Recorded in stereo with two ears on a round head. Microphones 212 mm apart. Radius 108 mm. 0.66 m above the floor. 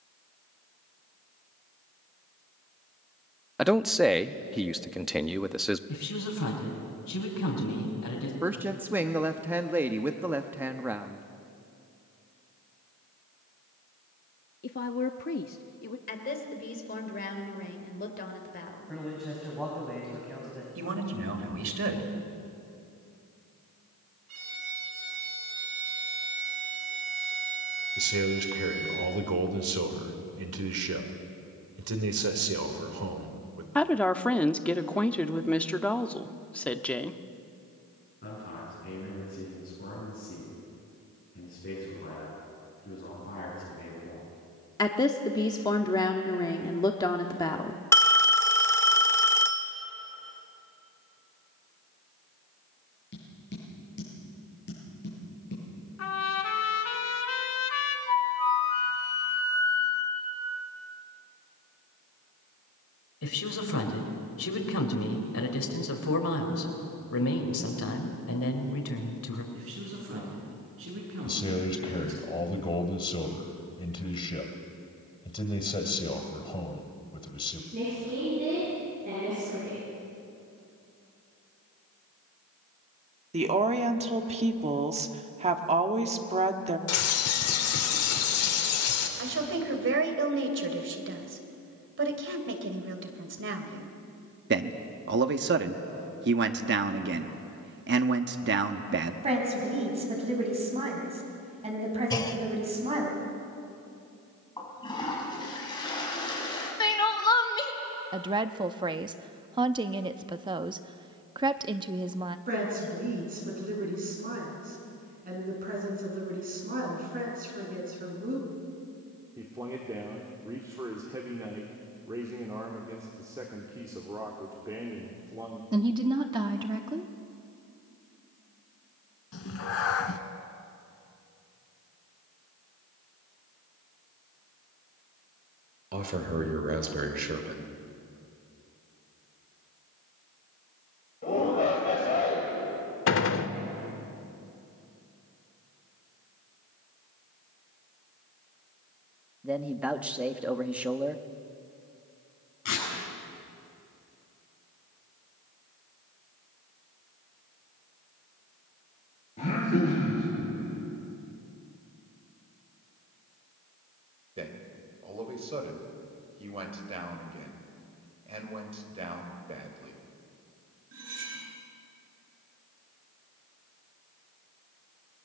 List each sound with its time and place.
3.6 s a man speaking: centre (ahead or behind), 0.5 m
5.9 s a man speaking: 75° left (ahead or behind), 4 m
8.4 s a woman speaking: 10° right (ahead or behind), 0.8 m
14.6 s a woman speaking: 40° left (ahead or behind), 0.7 m
16.1 s a woman speaking: 40° left (ahead or behind), 3 m
18.9 s a man speaking: centre (ahead or behind), 5 m
20.8 s a man speaking: 55° right (ahead or behind), 3 m
24.3 s a violin: 65° right (ahead or behind), 8.5 m
28.0 s a man speaking: 65° right (ahead or behind), 2.5 m
33.8 s a woman speaking: 5° left (ahead or behind), 0.9 m
38.2 s a man speaking: 40° left (ahead or behind), 8 m
44.8 s a woman speaking: 15° left (ahead or behind), 1.1 m
47.9 s a phone ringing: 10° left (ahead or behind), 0.8 m
53.1 s tapping: 50° left (ahead or behind), 8 m
56.0 s a trumpet: 65° left (ahead or behind), 2 m
58.1 s a flute: 20° left (ahead or behind), 7 m
63.2 s a man speaking: 65° left (ahead or behind), 3.5 m
69.5 s a man speaking: 60° right (ahead or behind), 10 m
71.2 s a man speaking: 20° left (ahead or behind), 2 m
77.7 s a woman speaking: 35° right (ahead or behind), 9.5 m
83.3 s a woman speaking: 30° right (ahead or behind), 1.4 m
86.9 s a bird: 70° left (ahead or behind), 2.5 m
89.2 s a woman speaking: 55° right (ahead or behind), 3 m
94.5 s a man speaking: 45° right (ahead or behind), 0.9 m
99.2 s a woman speaking: 25° right (ahead or behind), 4.5 m
102.1 s a clunk: 15° left (ahead or behind), 0.8 m
104.6 s a toilet flushing: 20° left (ahead or behind), 6 m
106.8 s crying: 15° left (ahead or behind), 1.6 m
108.1 s a woman speaking: 20° right (ahead or behind), 0.7 m
112.5 s a woman speaking: 40° right (ahead or behind), 7 m
119.4 s a man speaking: 15° right (ahead or behind), 2 m
125.7 s a woman speaking: 20° right (ahead or behind), 1.0 m
129.3 s a cat meowing: 65° left (ahead or behind), 1.3 m
135.9 s a man speaking: 40° right (ahead or behind), 2.5 m
141.2 s a shout: 35° left (ahead or behind), 2.5 m
143.1 s a gunshot: 60° left (ahead or behind), 1.3 m
149.4 s a man speaking: 5° right (ahead or behind), 1.0 m
152.7 s tearing paper: 85° left, 8 m
159.4 s throat clearing: 30° left (ahead or behind), 9 m
164.4 s a man speaking: 25° right (ahead or behind), 3.5 m
170.9 s cutlery clinking: 60° right (ahead or behind), 5.5 m